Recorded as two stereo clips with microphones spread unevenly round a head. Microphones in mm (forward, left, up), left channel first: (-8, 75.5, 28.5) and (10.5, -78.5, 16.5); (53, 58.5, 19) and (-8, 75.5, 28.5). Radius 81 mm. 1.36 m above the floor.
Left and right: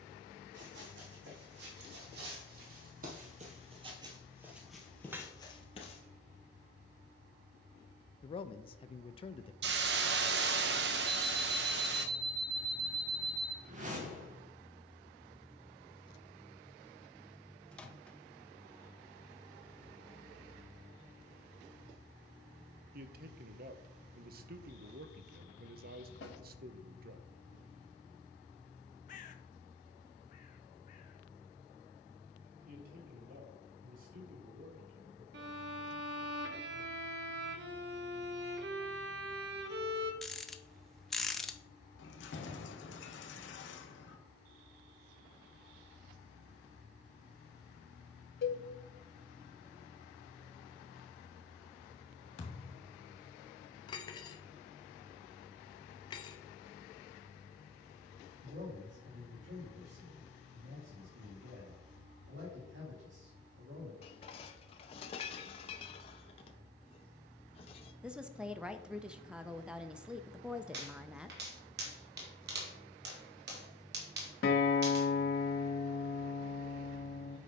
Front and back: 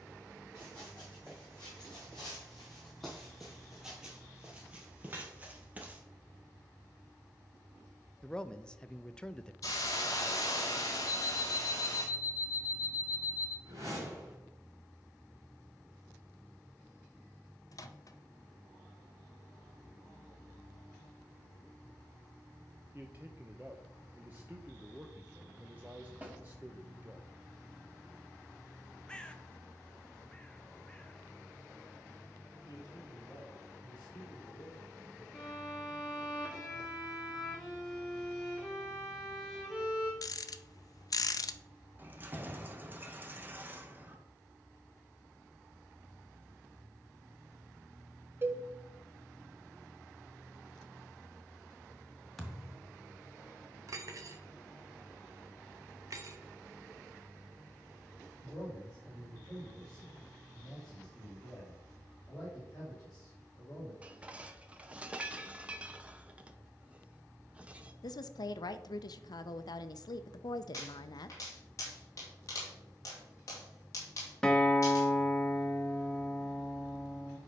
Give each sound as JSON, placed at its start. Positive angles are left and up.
{"t": 0.5, "sound": "running footsteps", "azimuth_deg": -100, "distance_m": 4.0}
{"t": 5.0, "sound": "dripping", "azimuth_deg": -160, "distance_m": 0.8}
{"t": 8.2, "sound": "a man speaking", "azimuth_deg": 50, "distance_m": 0.6}
{"t": 9.6, "sound": "a hiss", "azimuth_deg": -80, "distance_m": 0.7}
{"t": 11.1, "sound": "an alarm clock", "azimuth_deg": -70, "distance_m": 1.0}
{"t": 13.7, "sound": "a whoosh", "azimuth_deg": -130, "distance_m": 1.6}
{"t": 17.7, "sound": "a microwave", "azimuth_deg": 10, "distance_m": 0.9}
{"t": 22.9, "sound": "a man speaking", "azimuth_deg": -115, "distance_m": 0.7}
{"t": 26.2, "sound": "a snare drum", "azimuth_deg": 105, "distance_m": 2.0}
{"t": 29.1, "sound": "a bird", "azimuth_deg": 65, "distance_m": 0.8}
{"t": 32.7, "sound": "a man speaking", "azimuth_deg": -55, "distance_m": 4.0}
{"t": 35.3, "sound": "a violin", "azimuth_deg": -105, "distance_m": 1.0}
{"t": 40.2, "sound": "a rattle", "azimuth_deg": 10, "distance_m": 0.6}
{"t": 42.0, "sound": "keys jangling", "azimuth_deg": 110, "distance_m": 1.3}
{"t": 48.4, "sound": "a cowbell", "azimuth_deg": 105, "distance_m": 0.9}
{"t": 52.4, "sound": "a thud", "azimuth_deg": 80, "distance_m": 1.5}
{"t": 53.9, "sound": "cutlery clinking", "azimuth_deg": 155, "distance_m": 0.9}
{"t": 58.4, "sound": "a man speaking", "azimuth_deg": -85, "distance_m": 2.5}
{"t": 64.0, "sound": "dishes clattering", "azimuth_deg": 120, "distance_m": 0.7}
{"t": 68.0, "sound": "a woman speaking", "azimuth_deg": 0, "distance_m": 0.6}
{"t": 70.7, "sound": "a pop", "azimuth_deg": -70, "distance_m": 2.0}
{"t": 74.4, "sound": "a guitar", "azimuth_deg": 70, "distance_m": 1.0}